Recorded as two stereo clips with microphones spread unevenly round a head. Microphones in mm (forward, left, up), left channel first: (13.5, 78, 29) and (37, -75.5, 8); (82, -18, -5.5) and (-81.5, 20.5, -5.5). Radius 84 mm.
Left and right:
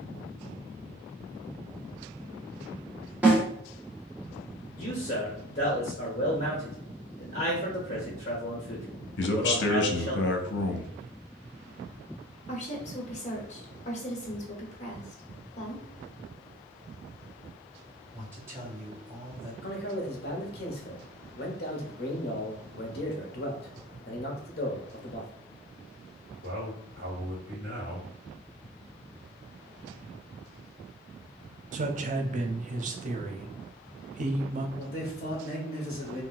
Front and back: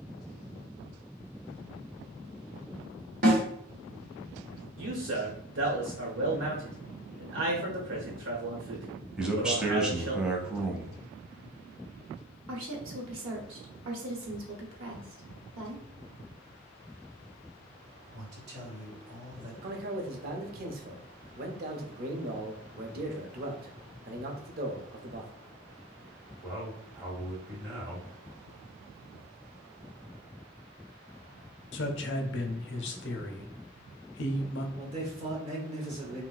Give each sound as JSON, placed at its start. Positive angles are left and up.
{"t": 3.2, "sound": "a snare drum", "azimuth_deg": -170, "distance_m": 1.4}
{"t": 4.8, "sound": "a man speaking", "azimuth_deg": 150, "distance_m": 1.0}
{"t": 9.2, "sound": "a man speaking", "azimuth_deg": 80, "distance_m": 0.6}
{"t": 12.5, "sound": "a woman speaking", "azimuth_deg": 155, "distance_m": 0.9}
{"t": 18.1, "sound": "a man speaking", "azimuth_deg": -160, "distance_m": 1.3}
{"t": 19.6, "sound": "a man speaking", "azimuth_deg": 130, "distance_m": 0.7}
{"t": 26.4, "sound": "a man speaking", "azimuth_deg": -110, "distance_m": 1.2}
{"t": 31.7, "sound": "a man speaking", "azimuth_deg": -35, "distance_m": 0.5}
{"t": 34.8, "sound": "a man speaking", "azimuth_deg": 115, "distance_m": 0.6}